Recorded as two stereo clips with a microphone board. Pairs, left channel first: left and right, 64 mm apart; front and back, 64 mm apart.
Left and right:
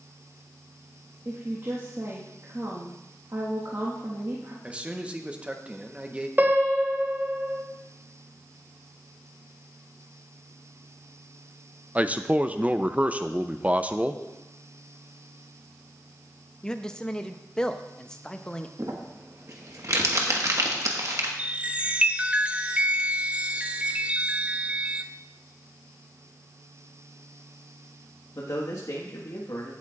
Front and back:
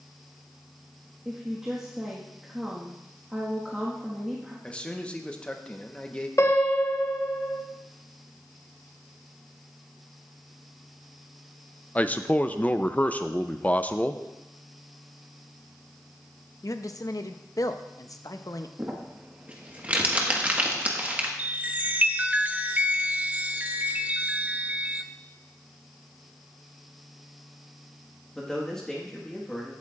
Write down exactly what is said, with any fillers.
If you just say, "Come," I will come from any part. As soon as he was tucked in, I gave I suppose no rehearsal will be possible. You have disseminated filth and stifling. But though this danger be averted,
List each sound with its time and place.
1.2 s a woman speaking: 100° right, 1.5 m
4.6 s a man speaking: 50° right, 0.9 m
6.4 s a piano: 35° right, 1.1 m
11.9 s a man speaking: 45° right, 0.5 m
16.6 s a man speaking: 10° left, 0.7 m
18.8 s crumpling: 115° right, 1.4 m
21.4 s a chime: 145° right, 0.7 m
28.4 s a man speaking: 80° left, 1.4 m